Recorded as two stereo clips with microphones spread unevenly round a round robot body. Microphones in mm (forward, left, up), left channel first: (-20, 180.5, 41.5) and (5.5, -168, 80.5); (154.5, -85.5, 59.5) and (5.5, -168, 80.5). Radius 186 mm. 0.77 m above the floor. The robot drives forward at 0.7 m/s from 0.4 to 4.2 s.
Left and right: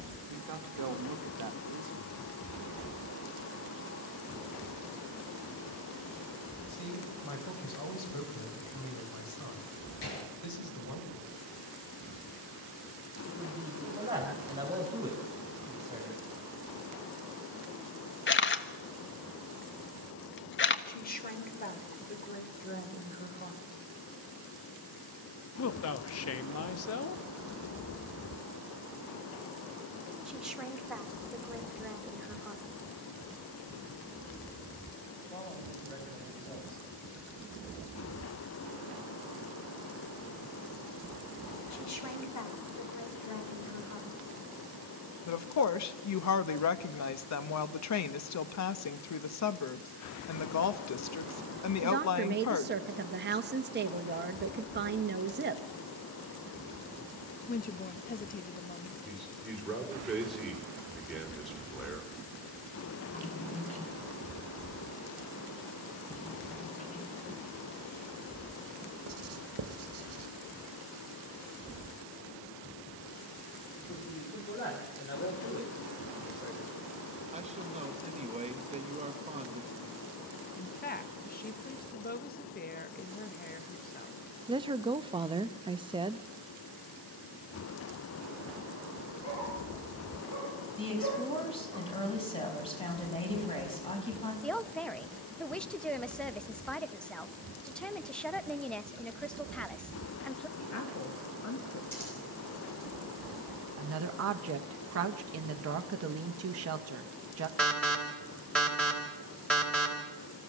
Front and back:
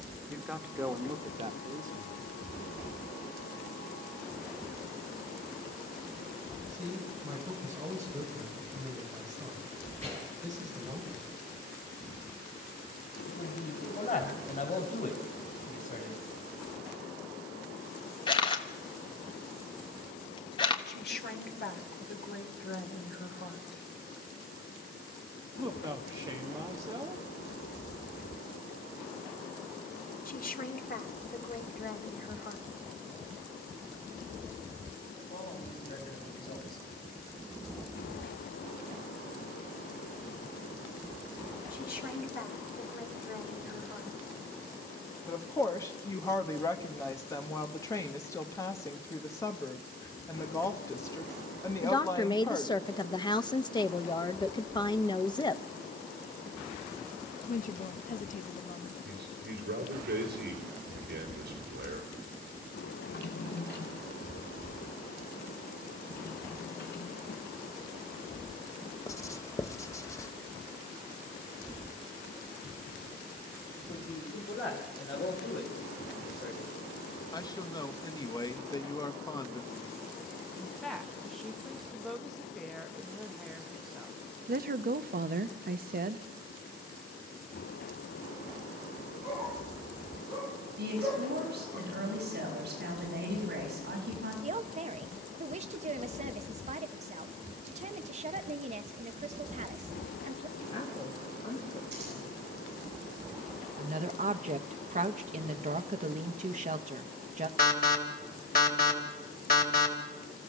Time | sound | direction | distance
0.3 | a man speaking | 60° right | 1.4 m
6.7 | a man speaking | 130° left | 4.5 m
10.0 | a gunshot | 110° left | 9.5 m
13.2 | a man speaking | 5° right | 4.5 m
18.3 | a camera shutter | 65° left | 1.2 m
20.9 | a woman speaking | 30° left | 2.5 m
25.6 | a man speaking | 135° left | 0.9 m
30.2 | a woman speaking | 5° left | 2.0 m
35.2 | a man speaking | 15° left | 6 m
41.7 | a woman speaking | 60° left | 4 m
45.3 | a woman speaking | 95° left | 0.9 m
51.8 | a woman speaking | 25° right | 0.9 m
57.5 | a woman speaking | 40° left | 0.6 m
59.0 | a man speaking | 175° right | 3.5 m
63.0 | a drawer | 25° left | 3 m
69.1 | writing | 45° right | 0.8 m
73.8 | a man speaking | 40° left | 4 m
77.3 | a man speaking | 15° right | 1.4 m
80.6 | a woman speaking | 105° left | 1.0 m
84.5 | a woman speaking | 165° right | 0.6 m
89.2 | a dog barking | 95° left | 8.5 m
90.8 | a woman speaking | 170° left | 4.5 m
94.4 | a man speaking | 175° left | 0.7 m
100.6 | a woman speaking | 80° left | 1.6 m
101.9 | scissors | 175° left | 9 m
103.8 | a woman speaking | 125° right | 0.8 m
107.6 | an alarm | 10° left | 4 m